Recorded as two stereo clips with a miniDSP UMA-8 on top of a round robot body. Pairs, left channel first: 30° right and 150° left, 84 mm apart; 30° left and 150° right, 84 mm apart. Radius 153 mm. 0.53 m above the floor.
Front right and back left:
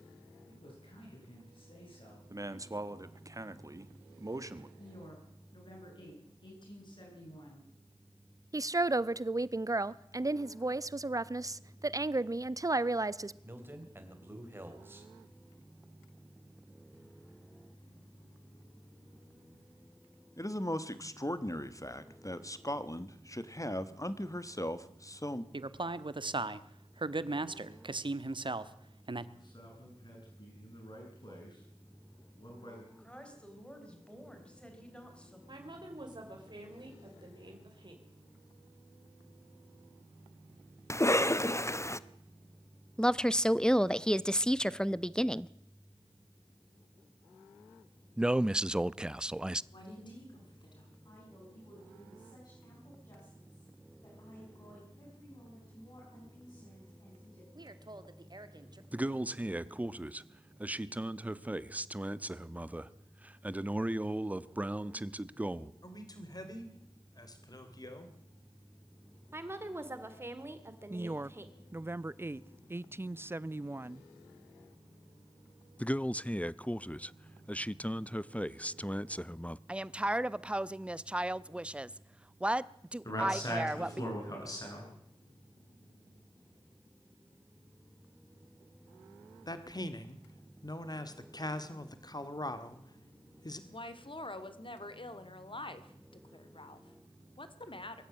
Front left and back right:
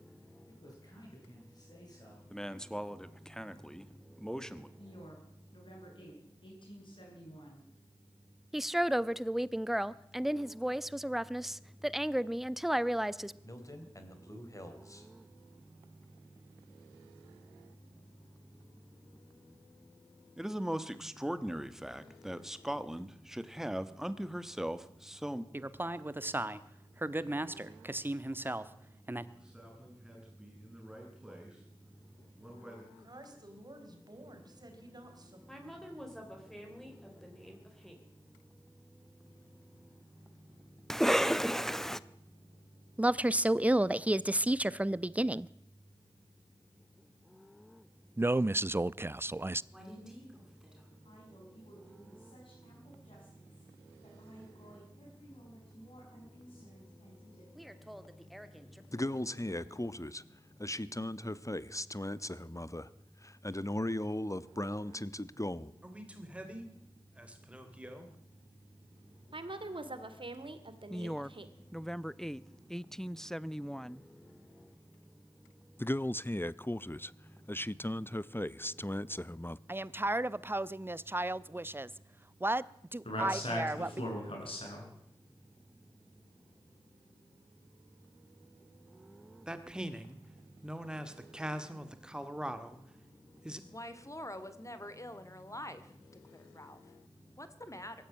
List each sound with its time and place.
0.5 s a man speaking: 15° right, 9.5 m
2.3 s a man speaking: 110° left, 1.7 m
4.8 s a woman speaking: straight ahead, 8.5 m
8.5 s a woman speaking: 125° left, 0.7 m
13.4 s a man speaking: 85° left, 3.5 m
20.4 s a man speaking: 65° right, 1.5 m
25.5 s a man speaking: 145° left, 1.2 m
29.4 s a man speaking: 70° right, 7.5 m
33.0 s a woman speaking: 110° right, 4.5 m
35.5 s a woman speaking: 115° left, 3.5 m
40.9 s a cough: 50° right, 0.9 m
43.0 s a woman speaking: 100° right, 0.8 m
48.2 s a man speaking: 145° right, 0.6 m
49.7 s a woman speaking: 65° right, 7.5 m
51.0 s a woman speaking: 15° left, 7 m
57.5 s a woman speaking: 120° left, 2 m
58.9 s a man speaking: 80° left, 1.0 m
65.8 s a man speaking: 75° right, 3.5 m
69.3 s a woman speaking: 150° right, 2.5 m
70.9 s a woman speaking: 110° left, 0.7 m
75.8 s a man speaking: 20° left, 0.7 m
79.7 s a woman speaking: 155° right, 0.8 m
83.0 s a man speaking: 20° left, 8 m
89.5 s a man speaking: 70° right, 1.5 m
93.7 s a woman speaking: 20° right, 1.9 m